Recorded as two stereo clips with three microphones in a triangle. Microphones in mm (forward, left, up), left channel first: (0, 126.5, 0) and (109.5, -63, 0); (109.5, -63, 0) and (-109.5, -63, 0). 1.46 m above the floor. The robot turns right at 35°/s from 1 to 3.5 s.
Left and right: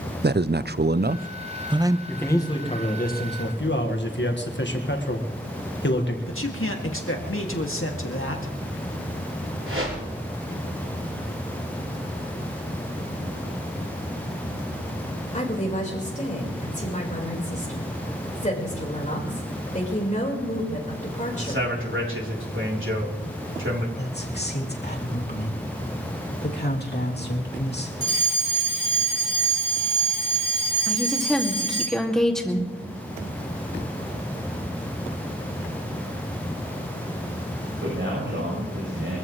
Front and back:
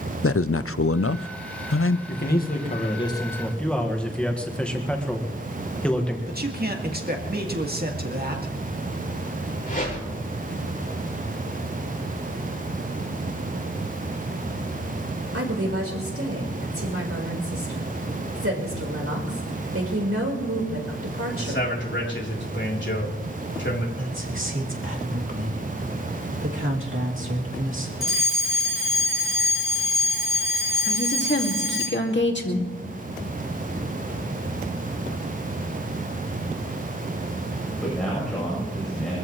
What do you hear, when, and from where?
0.2 s a man speaking: 15° right, 0.6 m; by 2.0 s 20° left, 0.6 m
2.1 s a man speaking: 35° left, 1.7 m; by 6.2 s 85° left, 1.7 m
6.3 s a man speaking: 135° left, 2 m
9.7 s a whoosh: 50° right, 7.5 m
15.3 s a woman speaking: 175° left, 4.5 m
21.4 s a man speaking: 35° right, 3.5 m
24.0 s a woman speaking: 160° left, 2.5 m
28.0 s a fire alarm: 175° right, 7 m
30.9 s a woman speaking: 35° left, 2.5 m
37.8 s a man speaking: 90° right, 9 m